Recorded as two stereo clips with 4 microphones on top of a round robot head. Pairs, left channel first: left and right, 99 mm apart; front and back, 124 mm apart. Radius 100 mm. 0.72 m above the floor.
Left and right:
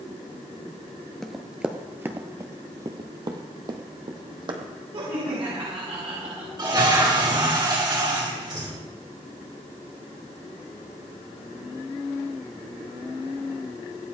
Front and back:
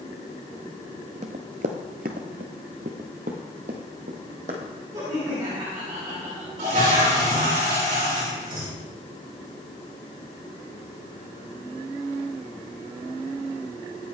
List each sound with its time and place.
1.2 s running footsteps: 175° left, 0.8 m; by 4.7 s 130° right, 2 m
4.9 s laughter: 115° right, 6.5 m
6.6 s a toilet flushing: 135° right, 6.5 m